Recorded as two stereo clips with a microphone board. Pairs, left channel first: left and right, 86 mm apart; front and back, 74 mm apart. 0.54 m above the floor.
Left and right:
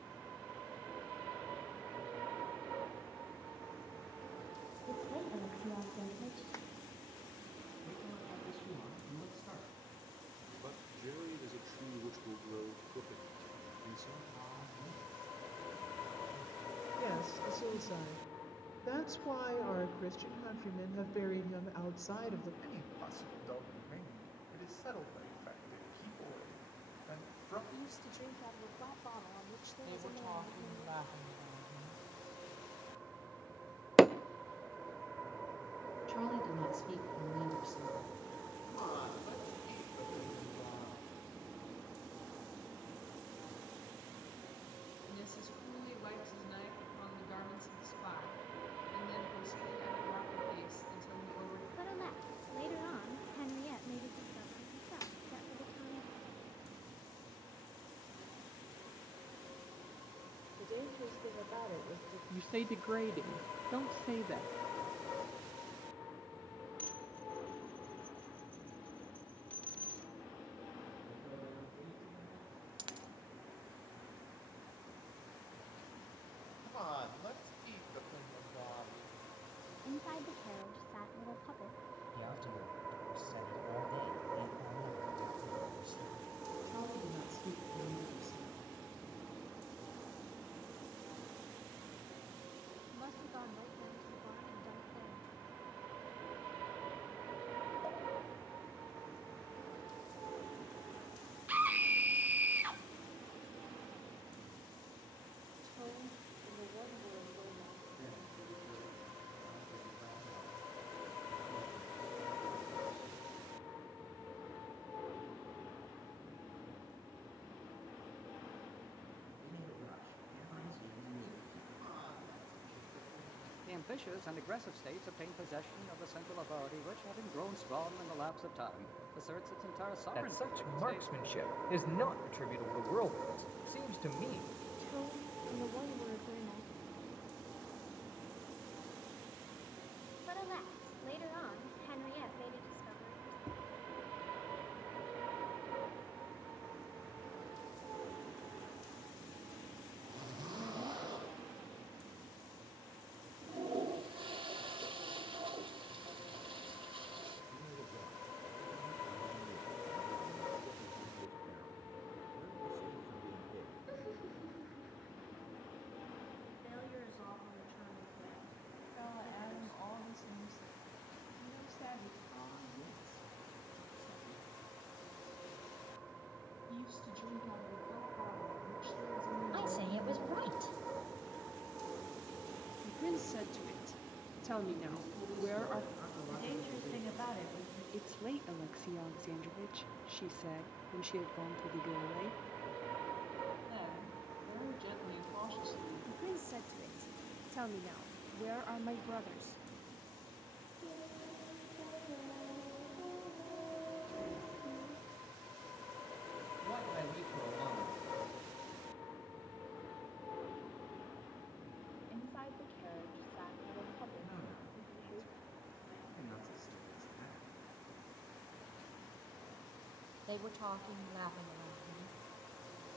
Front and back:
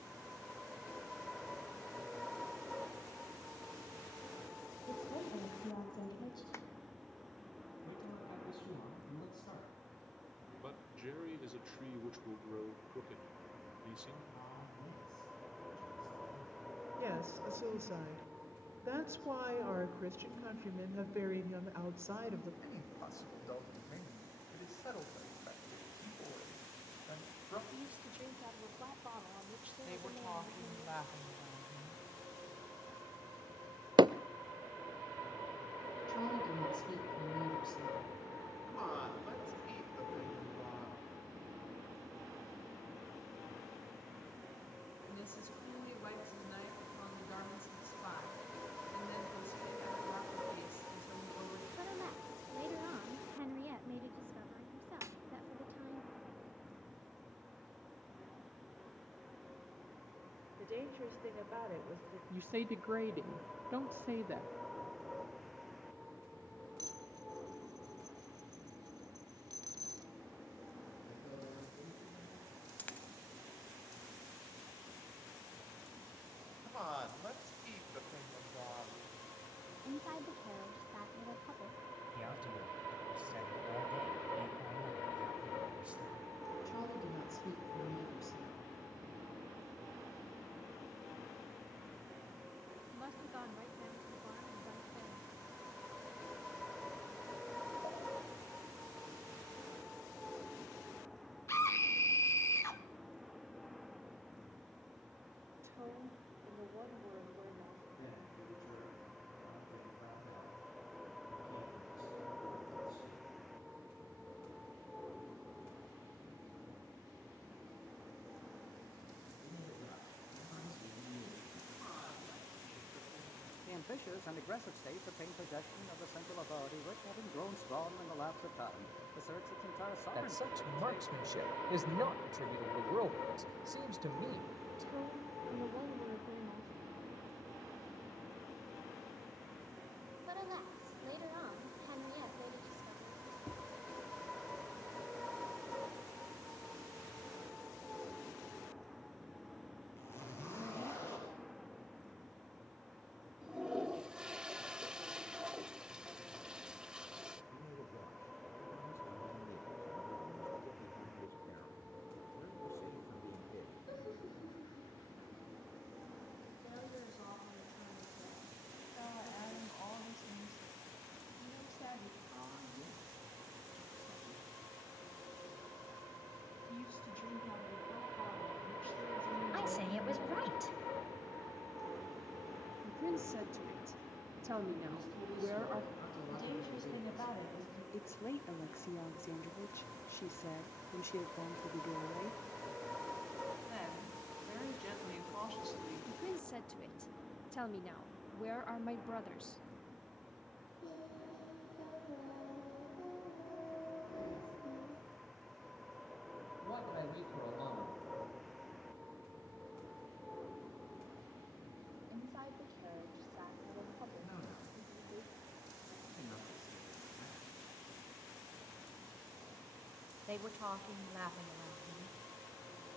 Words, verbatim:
It's perfect. You are perfect. We can look at this one and let's start. But Jerry is a tree which will grow crooked. Lisa? Yes, a suicide. That's why our Christian countrymen have buried him outside of the. Any possible doubt remaining, it is settled by the fact that he ordered and roughly. He used to drink out of a flat bottle on which there They was a were name talking and written. laughing about him. Charlie did not speak for a minute or so. Come on, let's eat, the food is gone. Missus coolly wipes his knife upon the garments of the spy, and then proceeded at a rapid pace until he overtook. But alas, later on, Henriette made a discovery herself that for the time. The dangerous thing about it was that. You say degrading. Don't say that. I feel around anything in here? Come on, let's eat, the thing was gone. Inside the carriage sat little puppet. Yeah, dear. We said it all day, ate all night without eating or sleeping. Charlie did not speak for a minute or so. He must have gone right down to the barn and done it there. Tone in the one word where no. Then, for dessert, one plate of white milk, including a small portion of soup. Give me the brush. Can't I see you need it? Come on, let's eat, the thing was. The ambitious and aggressive states obtain possession of a central authority which, having grown strong in the lapse of time, asserts its entire sovereignty. That such marksmanship is not attributable to whirlwinds seems to me. Tone and the one word were enough. But alas, later on, Henriette made a discovery herself. Give me the brush. Can't I see you need it? And you can make it behind this barrel. Where you're safe from being hit. Failure is often the turning point. Ah, Adam's all the same size. You know, Savvy? Ah, yes. Just so. He used to drink out of a flat bottle on which there was a name. I say it was right. The prince said to it, "Tell me now, where are..." The dangerous thing about it was that. "It's late, Alexei Alexandrovich," she said, when she had gone through the doorway. Then, very gently and cautiously, the prince said to it, "Tell me now, where are my brothers?" Why did I leave her alone? Inside the carriage sat little puppet. No, no, he is. I'm not so stiff as that. They were talking, laughing around him.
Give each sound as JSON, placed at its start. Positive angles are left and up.
{"t": 4.9, "sound": "a woman speaking", "azimuth_deg": -10, "distance_m": 3.5}
{"t": 6.5, "sound": "tapping", "azimuth_deg": 45, "distance_m": 1.0}
{"t": 7.8, "sound": "a man speaking", "azimuth_deg": 0, "distance_m": 4.5}
{"t": 10.6, "sound": "a man speaking", "azimuth_deg": -110, "distance_m": 1.7}
{"t": 14.3, "sound": "a man speaking", "azimuth_deg": -15, "distance_m": 4.5}
{"t": 17.0, "sound": "a woman speaking", "azimuth_deg": 130, "distance_m": 2.5}
{"t": 22.6, "sound": "a man speaking", "azimuth_deg": 40, "distance_m": 3.5}
{"t": 27.7, "sound": "a woman speaking", "azimuth_deg": 115, "distance_m": 1.5}
{"t": 29.9, "sound": "a woman speaking", "azimuth_deg": -80, "distance_m": 2.5}
{"t": 34.0, "sound": "hammering", "azimuth_deg": 180, "distance_m": 0.6}
{"t": 36.1, "sound": "a woman speaking", "azimuth_deg": -5, "distance_m": 8.0}
{"t": 38.7, "sound": "a woman speaking", "azimuth_deg": 75, "distance_m": 7.5}
{"t": 45.1, "sound": "a woman speaking", "azimuth_deg": 60, "distance_m": 7.0}
{"t": 51.8, "sound": "a woman speaking", "azimuth_deg": 145, "distance_m": 0.7}
{"t": 55.0, "sound": "a snare drum", "azimuth_deg": 135, "distance_m": 0.5}
{"t": 60.6, "sound": "a woman speaking", "azimuth_deg": -120, "distance_m": 1.7}
{"t": 62.3, "sound": "a woman speaking", "azimuth_deg": -150, "distance_m": 0.7}
{"t": 66.8, "sound": "dishes clattering", "azimuth_deg": 160, "distance_m": 1.8}
{"t": 71.0, "sound": "a man speaking", "azimuth_deg": -30, "distance_m": 9.5}
{"t": 72.8, "sound": "a dropped coin", "azimuth_deg": -65, "distance_m": 1.2}
{"t": 76.7, "sound": "a woman speaking", "azimuth_deg": 85, "distance_m": 3.5}
{"t": 79.8, "sound": "a woman speaking", "azimuth_deg": 140, "distance_m": 0.6}
{"t": 82.1, "sound": "a man speaking", "azimuth_deg": -105, "distance_m": 4.0}
{"t": 86.7, "sound": "a woman speaking", "azimuth_deg": -35, "distance_m": 6.5}
{"t": 92.9, "sound": "a woman speaking", "azimuth_deg": -110, "distance_m": 1.3}
{"t": 97.8, "sound": "a pop", "azimuth_deg": 5, "distance_m": 4.0}
{"t": 101.5, "sound": "a scream", "azimuth_deg": -30, "distance_m": 1.5}
{"t": 105.5, "sound": "a woman speaking", "azimuth_deg": -130, "distance_m": 2.5}
{"t": 108.0, "sound": "a man speaking", "azimuth_deg": -25, "distance_m": 9.0}
{"t": 119.4, "sound": "a man speaking", "azimuth_deg": -30, "distance_m": 8.0}
{"t": 121.7, "sound": "a woman speaking", "azimuth_deg": -80, "distance_m": 7.5}
{"t": 123.7, "sound": "a man speaking", "azimuth_deg": -15, "distance_m": 1.0}
{"t": 130.2, "sound": "a man speaking", "azimuth_deg": 155, "distance_m": 1.8}
{"t": 134.7, "sound": "a woman speaking", "azimuth_deg": -160, "distance_m": 1.9}
{"t": 140.3, "sound": "a woman speaking", "azimuth_deg": 155, "distance_m": 2.5}
{"t": 143.5, "sound": "tapping", "azimuth_deg": -65, "distance_m": 5.0}
{"t": 149.9, "sound": "a zipper", "azimuth_deg": -55, "distance_m": 8.5}
{"t": 153.4, "sound": "a toilet flushing", "azimuth_deg": -100, "distance_m": 0.6}
{"t": 157.5, "sound": "a man speaking", "azimuth_deg": -45, "distance_m": 1.6}
{"t": 163.9, "sound": "laughter", "azimuth_deg": -5, "distance_m": 7.0}
{"t": 166.6, "sound": "a woman speaking", "azimuth_deg": 15, "distance_m": 7.0}
{"t": 168.7, "sound": "a woman speaking", "azimuth_deg": 40, "distance_m": 3.0}
{"t": 172.3, "sound": "a man speaking", "azimuth_deg": 110, "distance_m": 6.5}
{"t": 176.7, "sound": "a woman speaking", "azimuth_deg": -75, "distance_m": 7.0}
{"t": 179.5, "sound": "a woman speaking", "azimuth_deg": -95, "distance_m": 2.5}
{"t": 182.8, "sound": "a woman speaking", "azimuth_deg": 175, "distance_m": 1.4}
{"t": 184.8, "sound": "a man speaking", "azimuth_deg": -10, "distance_m": 8.0}
{"t": 186.3, "sound": "a woman speaking", "azimuth_deg": 20, "distance_m": 3.5}
{"t": 187.9, "sound": "a woman speaking", "azimuth_deg": -20, "distance_m": 1.0}
{"t": 193.7, "sound": "a woman speaking", "azimuth_deg": -95, "distance_m": 4.5}
{"t": 196.1, "sound": "a woman speaking", "azimuth_deg": -65, "distance_m": 0.9}
{"t": 200.8, "sound": "singing", "azimuth_deg": 5, "distance_m": 5.5}
{"t": 204.1, "sound": "breathing", "azimuth_deg": 10, "distance_m": 6.0}
{"t": 206.6, "sound": "a man speaking", "azimuth_deg": 5, "distance_m": 3.5}
{"t": 212.1, "sound": "a woman speaking", "azimuth_deg": 160, "distance_m": 2.5}
{"t": 214.2, "sound": "a man speaking", "azimuth_deg": 45, "distance_m": 6.5}
{"t": 220.3, "sound": "a woman speaking", "azimuth_deg": -115, "distance_m": 2.5}